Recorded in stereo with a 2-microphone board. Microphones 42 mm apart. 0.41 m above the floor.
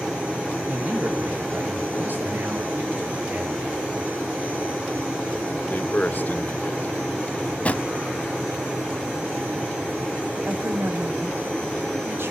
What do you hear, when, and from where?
0.7 s a man speaking: 50° right (ahead or behind), 9 m
5.7 s a man speaking: 45° left (ahead or behind), 1.9 m
7.2 s a drawer: 35° left (ahead or behind), 1.2 m
10.5 s a woman speaking: 65° right (ahead or behind), 3 m